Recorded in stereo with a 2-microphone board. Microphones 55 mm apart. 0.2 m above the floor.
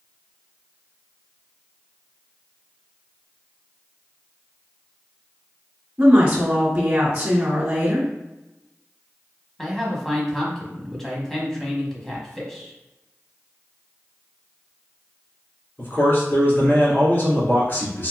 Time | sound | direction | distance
6.0 | a woman speaking | 25° right (ahead or behind) | 1.5 m
9.6 | a man speaking | 5° left (ahead or behind) | 1.0 m
15.8 | a man speaking | 45° left (ahead or behind) | 1.7 m